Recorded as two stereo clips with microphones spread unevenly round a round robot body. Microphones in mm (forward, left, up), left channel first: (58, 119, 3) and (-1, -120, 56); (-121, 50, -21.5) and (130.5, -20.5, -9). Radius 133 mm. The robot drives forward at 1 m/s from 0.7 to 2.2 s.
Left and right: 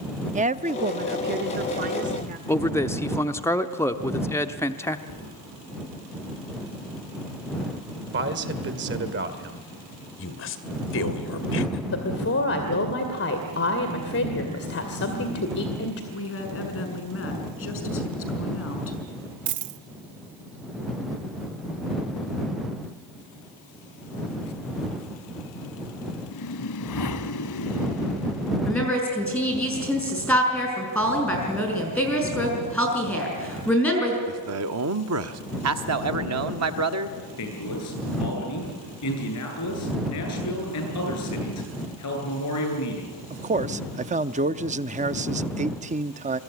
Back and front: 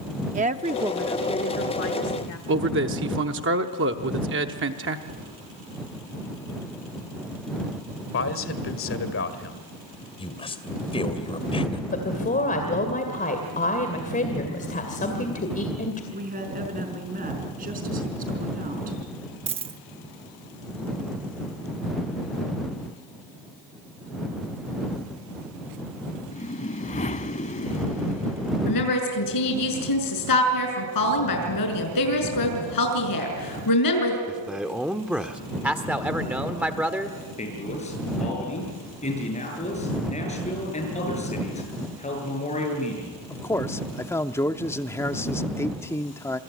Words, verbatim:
Every woman appeared in her finest hair. Over this, he flung a scarlet cloak with its edge fantastic. Spies had been sent about him. You must fill your pipe. But before I fill my pipe, I and my friend here must have something to eat and drink. We had evidently met just as he was going out. Remember, its continued use tends to stop hair from falling by promoting a vigorous growth of healthy hair. Remember thy own breast. Hast thou ever known, my brother? Saint Louis, Albany, Indianapolis, Nashville, and other cities held memorial meetings. Of course, I found George's and Harris's eighteen times.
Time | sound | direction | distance
0.3 | a woman speaking | 50° right | 0.7 m
2.5 | a man speaking | 15° left | 1.0 m
5.1 | a thud | 55° left | 5.5 m
8.1 | a man speaking | 155° right | 1.8 m
10.2 | a woman speaking | 95° left | 2.5 m
11.9 | a woman speaking | 110° left | 2.5 m
16.1 | a woman speaking | 45° left | 5 m
19.5 | a dropped coin | 85° right | 1.1 m
26.3 | a whoosh | 100° left | 0.9 m
28.6 | a woman speaking | 160° left | 5.5 m
34.3 | a man speaking | 105° right | 1.2 m
35.6 | a man speaking | 100° right | 1.5 m
37.4 | a man speaking | 100° left | 8.5 m
43.3 | a man speaking | 145° right | 0.6 m